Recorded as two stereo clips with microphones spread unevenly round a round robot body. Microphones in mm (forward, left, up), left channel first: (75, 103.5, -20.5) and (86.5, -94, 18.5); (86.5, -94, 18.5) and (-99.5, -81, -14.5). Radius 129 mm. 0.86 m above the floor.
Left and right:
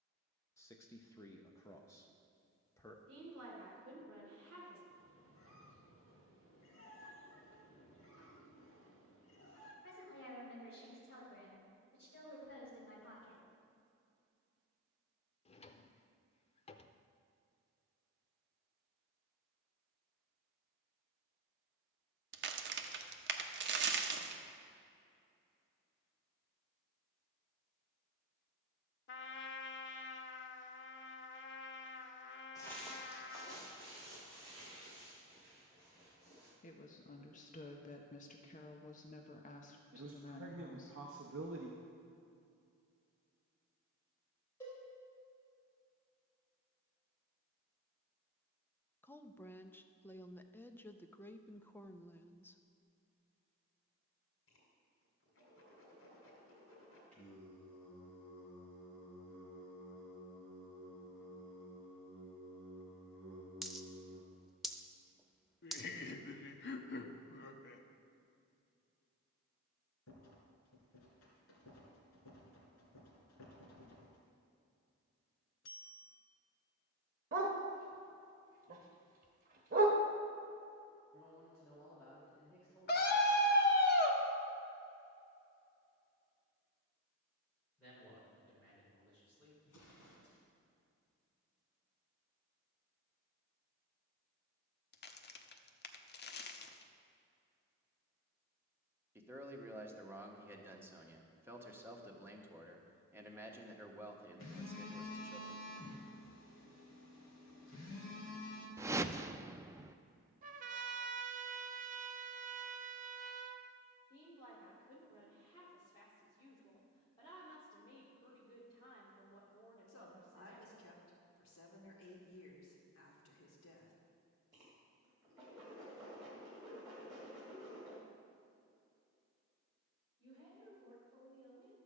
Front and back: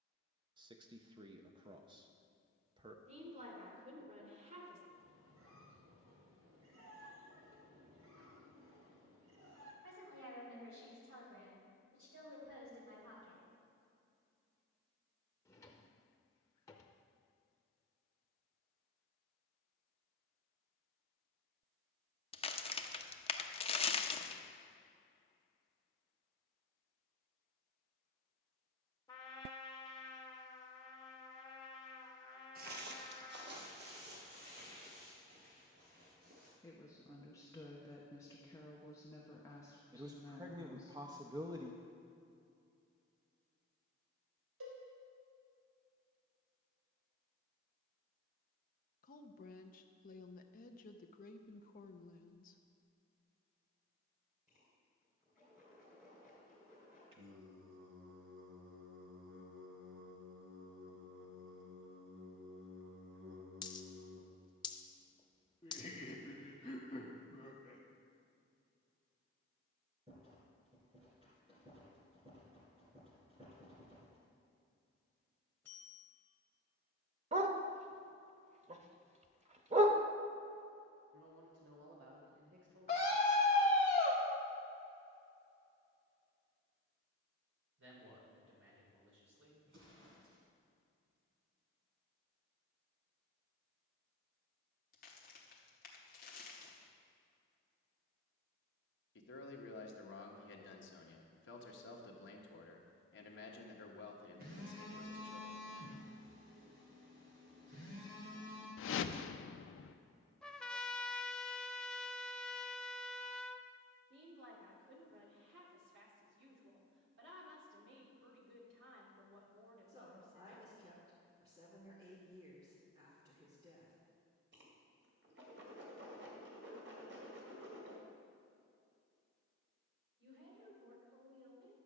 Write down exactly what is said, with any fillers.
sixty-three across. Per Seemed like I couldn't run half as Presently I remembered Shane's telegram, which still reposed in my pocket. It was understood that Mister Carroll was never asked I to was the pregnant with manhouse. possibility. Cold Branch lay on the edge of the grape and corn lands. Everyone wanted to know all about it, and Hicks told Then what? He demanded maliciously. He thoroughly realized the wrong he had done Sonia, felt herself to blame toward her, and imagined that her wealth had convinced Nicholas to choke him. Seemed like I couldn't run half as fast as usual, but I must have made pretty good time from what Gord and so Mother said. I was kept for seven or eight years after his death. You had to report Coley only?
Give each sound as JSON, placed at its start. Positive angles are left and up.
{"t": 0.6, "sound": "a man speaking", "azimuth_deg": 145, "distance_m": 0.6}
{"t": 3.1, "sound": "a woman speaking", "azimuth_deg": -135, "distance_m": 2.5}
{"t": 4.9, "sound": "a squeak", "azimuth_deg": 135, "distance_m": 1.1}
{"t": 9.8, "sound": "a woman speaking", "azimuth_deg": 140, "distance_m": 3.0}
{"t": 15.4, "sound": "a drawer", "azimuth_deg": 40, "distance_m": 0.5}
{"t": 22.3, "sound": "a crack", "azimuth_deg": -65, "distance_m": 0.9}
{"t": 29.1, "sound": "a trumpet", "azimuth_deg": 65, "distance_m": 0.7}
{"t": 32.5, "sound": "footsteps", "azimuth_deg": 175, "distance_m": 1.0}
{"t": 36.6, "sound": "a woman speaking", "azimuth_deg": 75, "distance_m": 0.7}
{"t": 39.9, "sound": "a man speaking", "azimuth_deg": -120, "distance_m": 0.7}
{"t": 44.6, "sound": "a cowbell", "azimuth_deg": 175, "distance_m": 3.0}
{"t": 49.0, "sound": "a woman speaking", "azimuth_deg": 35, "distance_m": 0.5}
{"t": 54.5, "sound": "a whoosh", "azimuth_deg": 90, "distance_m": 3.5}
{"t": 57.1, "sound": "singing", "azimuth_deg": -175, "distance_m": 1.5}
{"t": 63.6, "sound": "a dropped coin", "azimuth_deg": -15, "distance_m": 0.6}
{"t": 65.6, "sound": "laughter", "azimuth_deg": 70, "distance_m": 1.0}
{"t": 70.1, "sound": "a rattle", "azimuth_deg": 100, "distance_m": 2.0}
{"t": 75.6, "sound": "a bell", "azimuth_deg": 70, "distance_m": 1.0}
{"t": 77.3, "sound": "a dog barking", "azimuth_deg": -130, "distance_m": 1.0}
{"t": 81.1, "sound": "a man speaking", "azimuth_deg": 175, "distance_m": 1.4}
{"t": 82.9, "sound": "a scream", "azimuth_deg": 65, "distance_m": 1.9}
{"t": 87.8, "sound": "a man speaking", "azimuth_deg": 175, "distance_m": 4.0}
{"t": 89.7, "sound": "an explosion", "azimuth_deg": 130, "distance_m": 1.8}
{"t": 94.9, "sound": "a crack", "azimuth_deg": 55, "distance_m": 0.8}
{"t": 99.2, "sound": "a man speaking", "azimuth_deg": 0, "distance_m": 1.4}
{"t": 104.4, "sound": "a phone buzzing", "azimuth_deg": 125, "distance_m": 2.0}
{"t": 108.8, "sound": "a whoosh", "azimuth_deg": -10, "distance_m": 0.5}
{"t": 110.4, "sound": "a trumpet", "azimuth_deg": -80, "distance_m": 0.5}
{"t": 114.1, "sound": "a woman speaking", "azimuth_deg": 165, "distance_m": 2.5}
{"t": 119.9, "sound": "a woman speaking", "azimuth_deg": 100, "distance_m": 2.0}
{"t": 124.5, "sound": "a whoosh", "azimuth_deg": -165, "distance_m": 2.0}
{"t": 130.2, "sound": "a woman speaking", "azimuth_deg": -155, "distance_m": 4.0}